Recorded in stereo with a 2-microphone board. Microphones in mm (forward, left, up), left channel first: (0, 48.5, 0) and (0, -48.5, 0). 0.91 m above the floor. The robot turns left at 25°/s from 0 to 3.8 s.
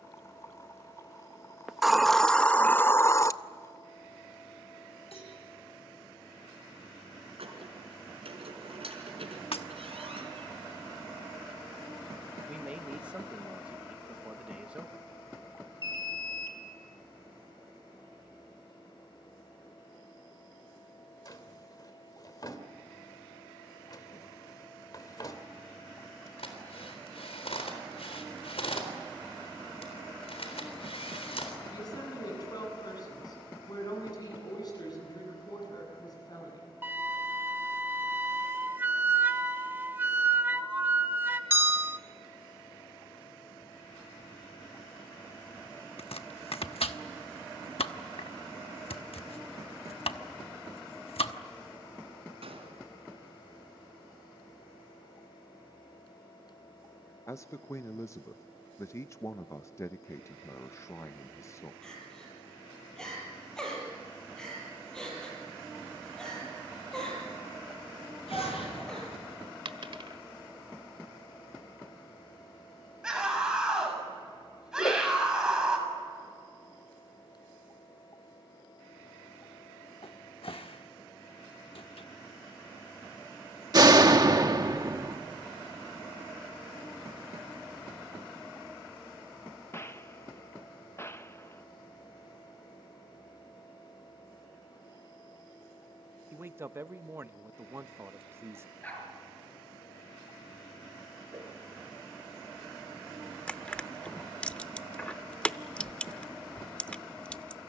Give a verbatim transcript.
We may need something more to eat before the day is over. As for Queen Elizabeth, let each one of us dedicate to her a shrine in his soul. He waked up every morning with the one thought of pleasing.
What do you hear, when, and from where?
1.7 s a hiss: 170° right, 0.6 m; by 3.3 s 145° left, 0.6 m
5.1 s a cowbell: 75° left (ahead or behind), 9 m
7.4 s a squeak: 75° right (ahead or behind), 4.5 m
9.5 s breaking glass: 75° left (ahead or behind), 1.0 m
12.5 s a man speaking: 10° right (ahead or behind), 1.1 m
15.8 s an alarm: 50° left (ahead or behind), 2.5 m
21.2 s a drawer: 40° left (ahead or behind), 2.0 m
26.4 s a drill: 80° left, 4 m
31.7 s a woman speaking: 45° left (ahead or behind), 8.5 m
36.8 s a flute: 20° right (ahead or behind), 1.1 m
41.5 s a bell: 20° right (ahead or behind), 0.8 m
43.6 s ticking: 15° left (ahead or behind), 5.5 m
46.0 s chopping: 75° left (ahead or behind), 1.1 m
52.4 s a gunshot: 75° right (ahead or behind), 3.5 m
57.3 s a man speaking: 30° left (ahead or behind), 0.5 m
61.8 s crying: 5° left (ahead or behind), 7 m
68.3 s an explosion: 75° left (ahead or behind), 5.5 m
69.7 s a dropped coin: 60° right (ahead or behind), 1.6 m
73.0 s a scream: 10° right (ahead or behind), 7 m
74.8 s a whoosh: 40° left (ahead or behind), 2 m
80.0 s a cupboard door: 70° left (ahead or behind), 0.9 m
83.7 s a door slam: 45° right (ahead or behind), 1.4 m
89.7 s a gunshot: 25° left (ahead or behind), 0.6 m
96.3 s a man speaking: 25° right (ahead or behind), 0.7 m
98.8 s a dog barking: 15° left (ahead or behind), 6 m
101.3 s a whoosh: 40° right (ahead or behind), 7.5 m
103.5 s crushing: 15° left (ahead or behind), 0.6 m